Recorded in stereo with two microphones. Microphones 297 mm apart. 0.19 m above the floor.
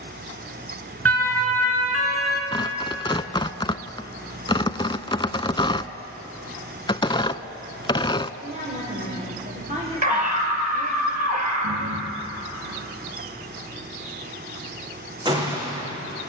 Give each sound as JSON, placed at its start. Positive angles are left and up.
{"t": 1.1, "sound": "a siren", "side_deg": -50, "distance_m": 3.0}
{"t": 2.5, "sound": "tearing paper", "side_deg": 15, "distance_m": 0.5}
{"t": 8.4, "sound": "a woman speaking", "side_deg": -20, "distance_m": 8.0}
{"t": 10.0, "sound": "a scream", "side_deg": -70, "distance_m": 4.5}
{"t": 15.2, "sound": "a gunshot", "side_deg": -15, "distance_m": 4.5}